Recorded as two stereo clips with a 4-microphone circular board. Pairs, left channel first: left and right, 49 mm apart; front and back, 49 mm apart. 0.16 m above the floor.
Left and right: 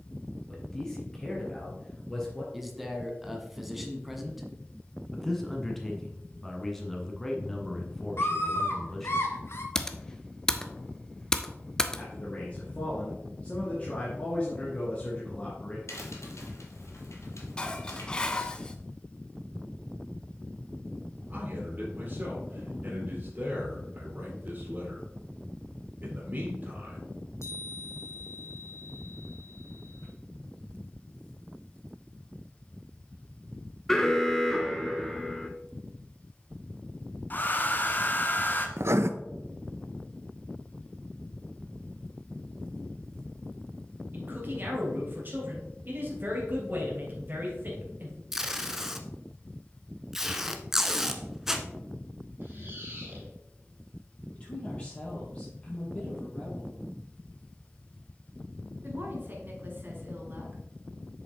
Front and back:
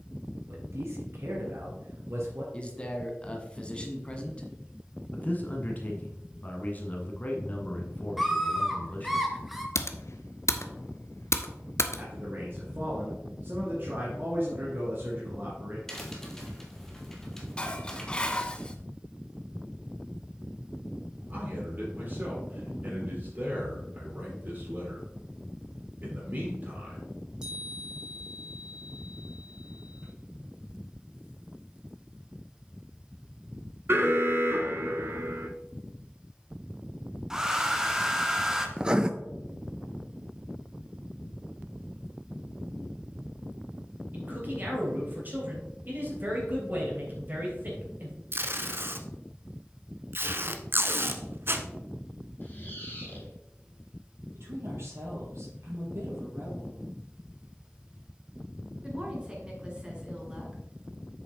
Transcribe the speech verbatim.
what D C cared about was what... Is there a physician present? With this undertaking, by reason of the great number and force of the London militias, after the rains have fallen, some of the tribe always undergo a surgical operation. I entered it myself, and it is there I write this letter. In the meantime, in cooking arrowroot for children, it is a very good way to make it very thick and ourselves. I'm a bit of a rebel. Good morning, Saint Nicholas, says ill luck.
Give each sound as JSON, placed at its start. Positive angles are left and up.
{"t": 0.5, "sound": "a man speaking", "azimuth_deg": 170, "distance_m": 3.0}
{"t": 2.5, "sound": "a man speaking", "azimuth_deg": -10, "distance_m": 1.3}
{"t": 5.1, "sound": "a man speaking", "azimuth_deg": 10, "distance_m": 1.4}
{"t": 8.2, "sound": "a scream", "azimuth_deg": 90, "distance_m": 1.8}
{"t": 9.8, "sound": "typing on a keyboard", "azimuth_deg": 15, "distance_m": 0.7}
{"t": 12.0, "sound": "a man speaking", "azimuth_deg": 145, "distance_m": 1.9}
{"t": 15.9, "sound": "a crack", "azimuth_deg": 80, "distance_m": 1.7}
{"t": 17.6, "sound": "dishes clattering", "azimuth_deg": 45, "distance_m": 0.7}
{"t": 21.3, "sound": "a man speaking", "azimuth_deg": -135, "distance_m": 3.5}
{"t": 27.4, "sound": "a chime", "azimuth_deg": 105, "distance_m": 4.5}
{"t": 33.9, "sound": "an alarm", "azimuth_deg": 170, "distance_m": 1.1}
{"t": 37.3, "sound": "a hair dryer", "azimuth_deg": 105, "distance_m": 1.0}
{"t": 38.8, "sound": "writing", "azimuth_deg": -110, "distance_m": 0.6}
{"t": 44.1, "sound": "a man speaking", "azimuth_deg": -135, "distance_m": 3.5}
{"t": 48.3, "sound": "tape being pulled", "azimuth_deg": -170, "distance_m": 0.8}
{"t": 52.4, "sound": "a squeak", "azimuth_deg": -50, "distance_m": 3.0}
{"t": 54.3, "sound": "a woman speaking", "azimuth_deg": 155, "distance_m": 4.0}
{"t": 58.8, "sound": "a woman speaking", "azimuth_deg": -115, "distance_m": 2.5}